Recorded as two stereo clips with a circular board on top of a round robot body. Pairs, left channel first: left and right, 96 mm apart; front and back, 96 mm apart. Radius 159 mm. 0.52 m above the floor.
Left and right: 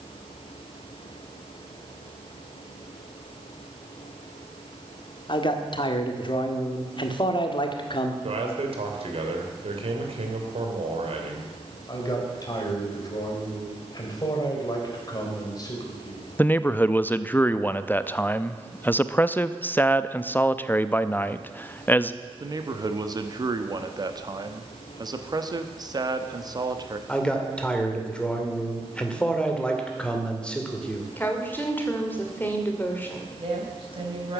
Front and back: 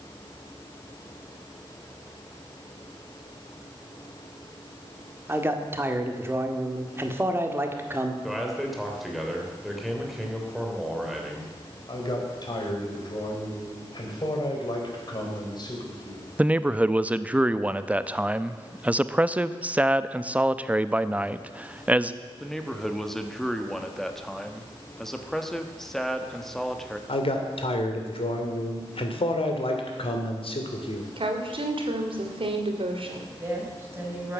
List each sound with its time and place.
5.3 s a man speaking: 115° left, 1.9 m
8.2 s a man speaking: 90° right, 3 m
11.9 s a man speaking: 40° left, 3.5 m
16.4 s a man speaking: 125° left, 0.7 m
22.4 s a man speaking: 85° right, 1.4 m
27.1 s a man speaking: 10° left, 2.5 m
31.2 s a woman speaking: 160° left, 2.5 m
33.4 s a woman speaking: 115° right, 4 m